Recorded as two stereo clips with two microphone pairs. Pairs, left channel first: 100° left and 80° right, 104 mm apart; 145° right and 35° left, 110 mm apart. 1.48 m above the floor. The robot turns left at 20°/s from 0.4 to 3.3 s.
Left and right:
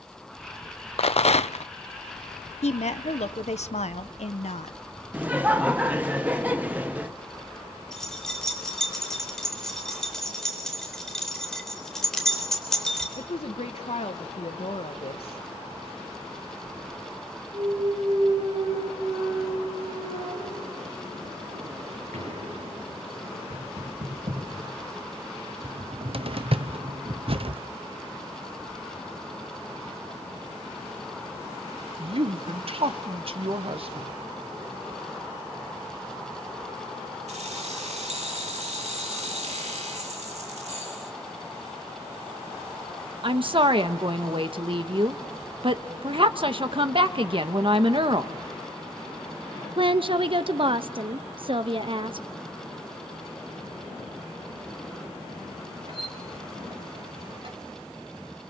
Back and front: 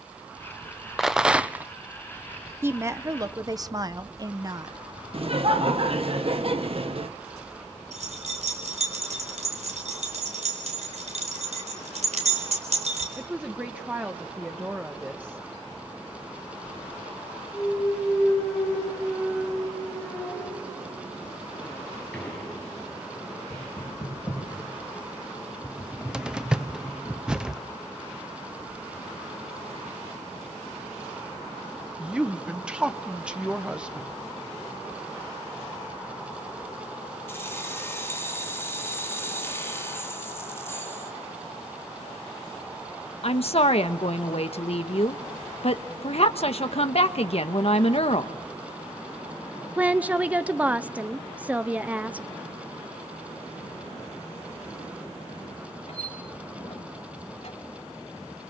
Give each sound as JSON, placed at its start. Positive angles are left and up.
{"t": 1.0, "sound": "a rattle", "azimuth_deg": 125, "distance_m": 0.6}
{"t": 2.6, "sound": "a woman speaking", "azimuth_deg": 105, "distance_m": 0.8}
{"t": 5.1, "sound": "laughter", "azimuth_deg": -5, "distance_m": 0.9}
{"t": 7.9, "sound": "keys jangling", "azimuth_deg": 15, "distance_m": 4.0}
{"t": 13.2, "sound": "a woman speaking", "azimuth_deg": 110, "distance_m": 1.2}
{"t": 17.5, "sound": "a clunk", "azimuth_deg": -65, "distance_m": 6.5}
{"t": 23.5, "sound": "knocking", "azimuth_deg": -70, "distance_m": 8.5}
{"t": 25.6, "sound": "a cupboard door", "azimuth_deg": -50, "distance_m": 0.7}
{"t": 32.0, "sound": "a woman speaking", "azimuth_deg": -50, "distance_m": 1.1}
{"t": 37.3, "sound": "keys jangling", "azimuth_deg": -80, "distance_m": 2.0}
{"t": 43.2, "sound": "a woman speaking", "azimuth_deg": -120, "distance_m": 1.2}
{"t": 49.8, "sound": "a woman speaking", "azimuth_deg": -45, "distance_m": 0.8}
{"t": 55.9, "sound": "a squeak", "azimuth_deg": -120, "distance_m": 3.0}